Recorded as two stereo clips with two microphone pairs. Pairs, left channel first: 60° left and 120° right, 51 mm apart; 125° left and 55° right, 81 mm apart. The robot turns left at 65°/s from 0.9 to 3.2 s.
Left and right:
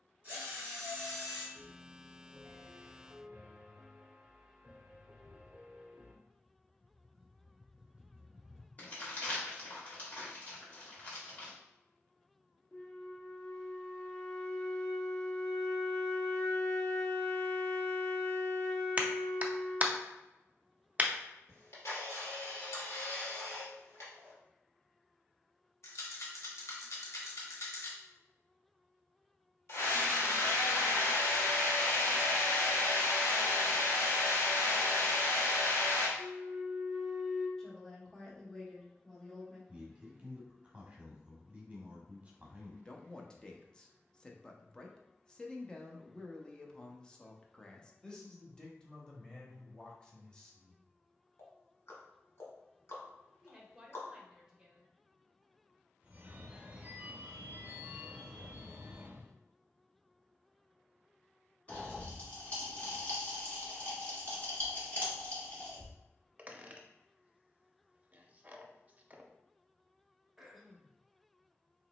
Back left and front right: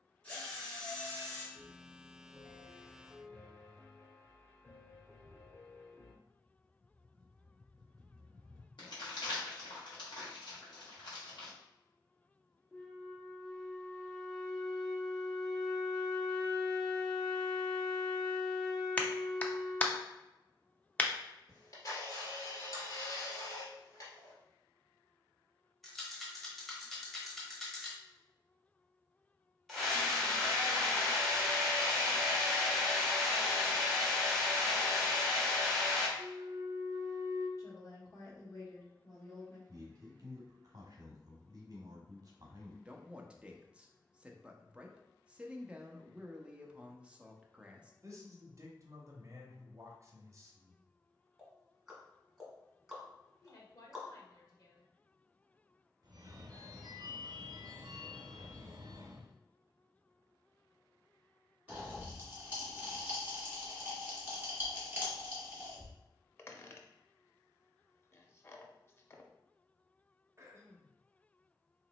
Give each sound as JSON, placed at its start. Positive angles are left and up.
{"t": 0.2, "sound": "a drill", "azimuth_deg": -160, "distance_m": 1.9}
{"t": 1.6, "sound": "a piano", "azimuth_deg": -75, "distance_m": 0.8}
{"t": 6.3, "sound": "a rattle", "azimuth_deg": -50, "distance_m": 0.9}
{"t": 8.8, "sound": "crumpling", "azimuth_deg": 115, "distance_m": 1.6}
{"t": 12.7, "sound": "a flute", "azimuth_deg": 65, "distance_m": 0.7}
{"t": 19.0, "sound": "a clap", "azimuth_deg": -170, "distance_m": 0.5}
{"t": 21.5, "sound": "a camera shutter", "azimuth_deg": 80, "distance_m": 1.9}
{"t": 25.8, "sound": "a rattle", "azimuth_deg": 35, "distance_m": 1.0}
{"t": 29.7, "sound": "a scream", "azimuth_deg": 40, "distance_m": 1.7}
{"t": 36.2, "sound": "a flute", "azimuth_deg": -45, "distance_m": 1.1}
{"t": 37.6, "sound": "a woman speaking", "azimuth_deg": 140, "distance_m": 1.3}
{"t": 39.7, "sound": "a man speaking", "azimuth_deg": -60, "distance_m": 1.3}
{"t": 42.9, "sound": "a man speaking", "azimuth_deg": 5, "distance_m": 0.6}
{"t": 48.0, "sound": "a man speaking", "azimuth_deg": -15, "distance_m": 1.0}
{"t": 51.4, "sound": "ticking", "azimuth_deg": 30, "distance_m": 1.4}
{"t": 53.4, "sound": "a woman speaking", "azimuth_deg": 160, "distance_m": 1.2}
{"t": 56.0, "sound": "a phone ringing", "azimuth_deg": -70, "distance_m": 0.7}
{"t": 61.7, "sound": "a pop", "azimuth_deg": 10, "distance_m": 1.7}
{"t": 66.4, "sound": "a squeak", "azimuth_deg": -175, "distance_m": 0.5}
{"t": 70.4, "sound": "throat clearing", "azimuth_deg": -40, "distance_m": 0.9}